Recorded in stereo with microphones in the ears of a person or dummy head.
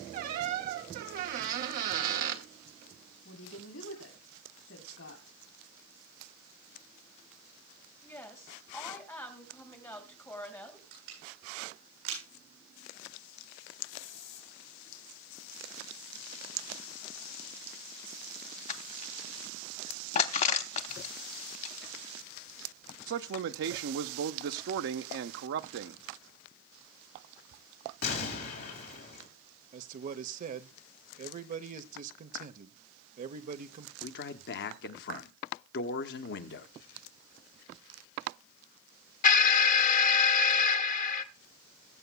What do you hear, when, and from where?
0.1 s a squeak: 50° right (ahead or behind), 1.0 m
3.2 s a woman speaking: 85° left, 3.5 m
8.0 s a woman speaking: 15° left (ahead or behind), 2.5 m
10.9 s crushing: 65° right (ahead or behind), 9.5 m
13.9 s a hiss: 70° left (ahead or behind), 2.5 m
18.7 s crushing: 40° left (ahead or behind), 0.9 m
23.1 s a man speaking: 65° right (ahead or behind), 0.8 m
28.0 s an explosion: 60° left (ahead or behind), 4 m
29.7 s a man speaking: 45° right (ahead or behind), 0.8 m
34.0 s a man speaking: 60° left (ahead or behind), 0.9 m
39.2 s an alarm: 40° left (ahead or behind), 0.5 m